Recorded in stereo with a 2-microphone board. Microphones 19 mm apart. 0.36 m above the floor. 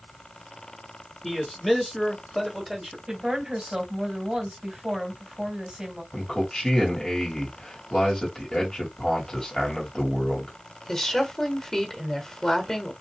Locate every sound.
1.2 s a man speaking: 5° left (ahead or behind), 1.7 m; by 3.0 s 20° right (ahead or behind), 2 m
3.1 s a woman speaking: 50° right (ahead or behind), 3 m
6.1 s a man speaking: 15° left (ahead or behind), 2 m
10.9 s a woman speaking: 15° left (ahead or behind), 1.4 m